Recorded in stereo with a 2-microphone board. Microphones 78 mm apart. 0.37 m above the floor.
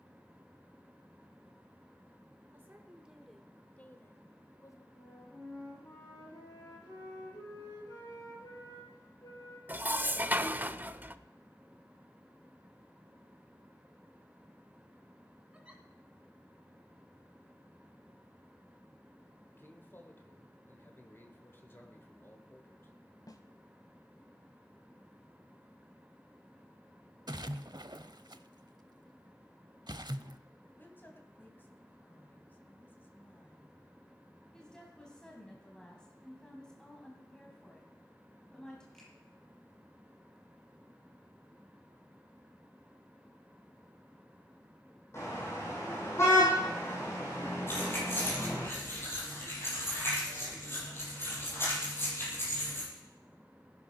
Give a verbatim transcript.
A certain dude, David, was King followed him, and having reinforced his army from all quarters, Boots are the quakes of crimes, and this is mine. His death was sudden at the last, and found us all unprepared for it. But my t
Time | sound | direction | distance
2.5 | a woman speaking | 30° right (ahead or behind) | 1.3 m
4.9 | a flute | 55° left (ahead or behind) | 7.5 m
9.7 | dishes clattering | 20° right (ahead or behind) | 0.5 m
15.5 | a giggle | 10° right (ahead or behind) | 2.5 m
19.5 | a man speaking | 30° left (ahead or behind) | 1.4 m
23.3 | a snare drum | 55° left (ahead or behind) | 1.1 m
27.3 | a splash | 60° right (ahead or behind) | 0.6 m
30.8 | a woman speaking | 25° left (ahead or behind) | 2.5 m
34.5 | a woman speaking | 10° left (ahead or behind) | 2.5 m
38.9 | a finger snap | 5° left (ahead or behind) | 8 m
45.1 | a car horn | 35° left (ahead or behind) | 8.5 m
47.7 | keys jangling | 30° left (ahead or behind) | 7.5 m